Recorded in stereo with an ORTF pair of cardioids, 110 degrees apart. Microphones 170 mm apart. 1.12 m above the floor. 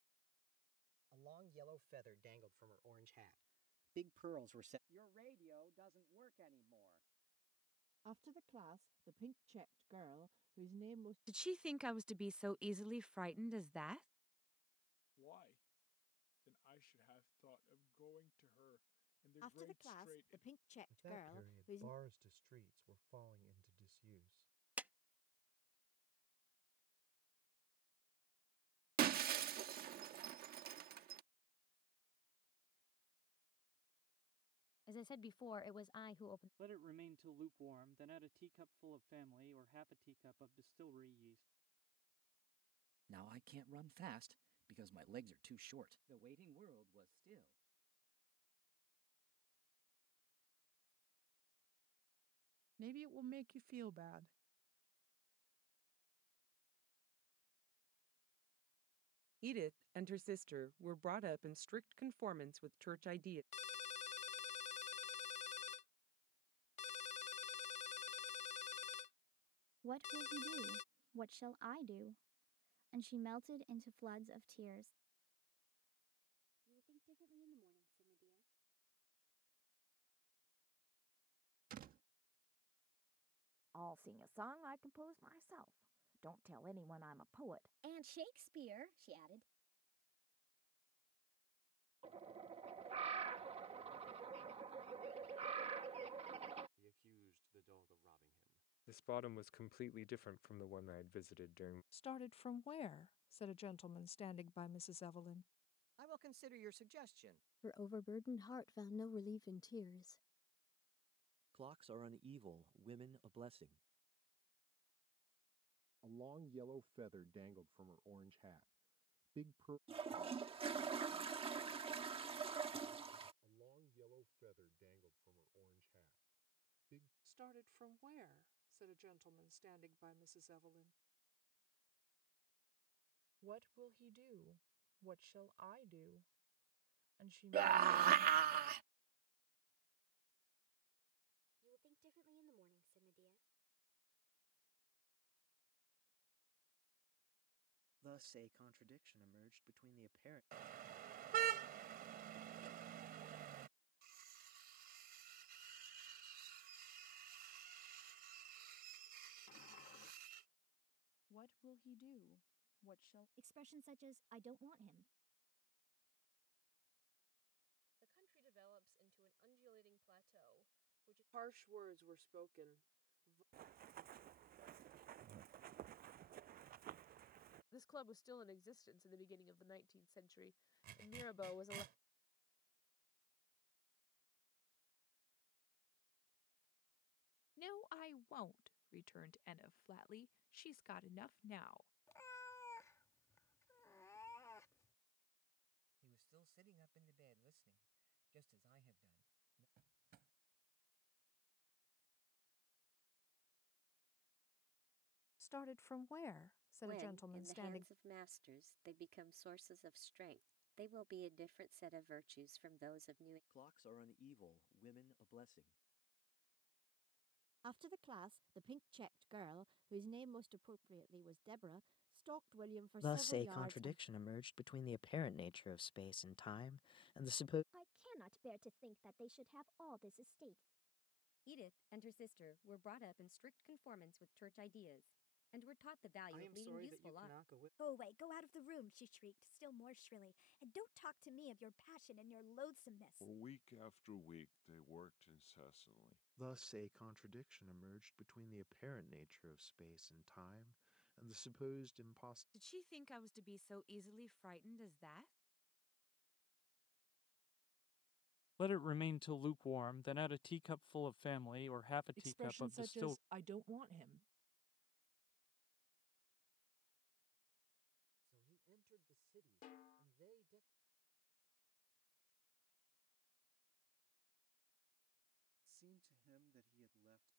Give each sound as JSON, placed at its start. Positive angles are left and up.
{"t": 1.1, "sound": "a man speaking", "azimuth_deg": -70}
{"t": 4.9, "sound": "a man speaking", "azimuth_deg": -60}
{"t": 8.1, "sound": "a woman speaking", "azimuth_deg": -40}
{"t": 11.3, "sound": "a woman speaking", "azimuth_deg": -5}
{"t": 15.2, "sound": "a man speaking", "azimuth_deg": 65}
{"t": 19.4, "sound": "a woman speaking", "azimuth_deg": 45}
{"t": 20.9, "sound": "a man speaking", "azimuth_deg": -70}
{"t": 24.8, "sound": "a clap", "azimuth_deg": -10}
{"t": 29.0, "sound": "breaking glass", "azimuth_deg": -65}
{"t": 34.9, "sound": "a woman speaking", "azimuth_deg": 25}
{"t": 36.6, "sound": "a man speaking", "azimuth_deg": -65}
{"t": 43.1, "sound": "a man speaking", "azimuth_deg": -65}
{"t": 46.1, "sound": "a man speaking", "azimuth_deg": -60}
{"t": 52.8, "sound": "a woman speaking", "azimuth_deg": -60}
{"t": 59.4, "sound": "a woman speaking", "azimuth_deg": -60}
{"t": 63.5, "sound": "a ringtone", "azimuth_deg": 40}
{"t": 69.8, "sound": "a woman speaking", "azimuth_deg": -65}
{"t": 76.7, "sound": "a woman speaking", "azimuth_deg": -70}
{"t": 81.7, "sound": "a door slam", "azimuth_deg": -55}
{"t": 83.7, "sound": "a woman speaking", "azimuth_deg": -10}
{"t": 87.8, "sound": "a woman speaking", "azimuth_deg": -60}
{"t": 92.0, "sound": "a bird", "azimuth_deg": -35}
{"t": 96.8, "sound": "a man speaking", "azimuth_deg": -65}
{"t": 98.9, "sound": "a man speaking", "azimuth_deg": 65}
{"t": 101.9, "sound": "a woman speaking", "azimuth_deg": 35}
{"t": 106.0, "sound": "a man speaking", "azimuth_deg": -70}
{"t": 107.6, "sound": "a woman speaking", "azimuth_deg": 25}
{"t": 111.5, "sound": "a man speaking", "azimuth_deg": -35}
{"t": 116.0, "sound": "a man speaking", "azimuth_deg": -30}
{"t": 119.9, "sound": "a toilet flushing", "azimuth_deg": -35}
{"t": 123.4, "sound": "a man speaking", "azimuth_deg": -65}
{"t": 127.2, "sound": "a woman speaking", "azimuth_deg": -65}
{"t": 133.4, "sound": "a woman speaking", "azimuth_deg": -70}
{"t": 137.5, "sound": "a scream", "azimuth_deg": -65}
{"t": 141.6, "sound": "a woman speaking", "azimuth_deg": -70}
{"t": 148.0, "sound": "a man speaking", "azimuth_deg": -60}
{"t": 150.5, "sound": "a car horn", "azimuth_deg": -60}
{"t": 154.0, "sound": "cutlery clinking", "azimuth_deg": -65}
{"t": 159.5, "sound": "a sliding door", "azimuth_deg": 55}
{"t": 161.3, "sound": "a woman speaking", "azimuth_deg": 60}
{"t": 163.4, "sound": "a woman speaking", "azimuth_deg": -45}
{"t": 168.0, "sound": "a woman speaking", "azimuth_deg": -70}
{"t": 171.3, "sound": "a woman speaking", "azimuth_deg": -60}
{"t": 173.5, "sound": "running footsteps", "azimuth_deg": -65}
{"t": 177.7, "sound": "a woman speaking", "azimuth_deg": 25}
{"t": 180.8, "sound": "a zipper", "azimuth_deg": -65}
{"t": 187.6, "sound": "a woman speaking", "azimuth_deg": 60}
{"t": 192.1, "sound": "a cat meowing", "azimuth_deg": 20}
{"t": 196.0, "sound": "a man speaking", "azimuth_deg": -70}
{"t": 199.8, "sound": "a drawer", "azimuth_deg": -65}
{"t": 205.4, "sound": "a woman speaking", "azimuth_deg": 15}
{"t": 206.8, "sound": "a woman speaking", "azimuth_deg": -65}
{"t": 213.5, "sound": "a man speaking", "azimuth_deg": 50}
{"t": 217.6, "sound": "a woman speaking", "azimuth_deg": -30}
{"t": 223.0, "sound": "a man speaking", "azimuth_deg": 30}
{"t": 227.7, "sound": "a woman speaking", "azimuth_deg": -5}
{"t": 231.5, "sound": "a woman speaking", "azimuth_deg": 60}
{"t": 236.3, "sound": "a man speaking", "azimuth_deg": -65}
{"t": 237.8, "sound": "a woman speaking", "azimuth_deg": 55}
{"t": 243.2, "sound": "a man speaking", "azimuth_deg": 40}
{"t": 246.4, "sound": "a man speaking", "azimuth_deg": -5}
{"t": 252.5, "sound": "a woman speaking", "azimuth_deg": 5}
{"t": 258.6, "sound": "a man speaking", "azimuth_deg": 30}
{"t": 262.2, "sound": "a woman speaking", "azimuth_deg": -45}
{"t": 268.2, "sound": "a man speaking", "azimuth_deg": -70}
{"t": 269.6, "sound": "a snare drum", "azimuth_deg": 55}
{"t": 275.7, "sound": "a man speaking", "azimuth_deg": -70}